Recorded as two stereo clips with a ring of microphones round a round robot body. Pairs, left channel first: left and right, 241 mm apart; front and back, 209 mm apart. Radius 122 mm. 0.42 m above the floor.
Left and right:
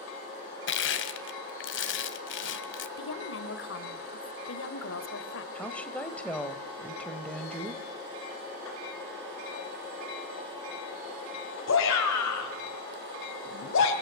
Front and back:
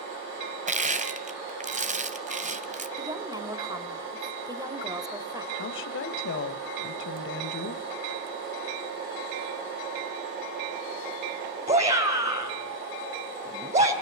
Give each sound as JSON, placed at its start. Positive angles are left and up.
{"t": 0.7, "sound": "crushing", "azimuth_deg": 130, "distance_m": 2.0}
{"t": 3.0, "sound": "a woman speaking", "azimuth_deg": 110, "distance_m": 2.0}
{"t": 5.5, "sound": "a woman speaking", "azimuth_deg": 5, "distance_m": 2.0}
{"t": 11.7, "sound": "a shout", "azimuth_deg": 125, "distance_m": 3.0}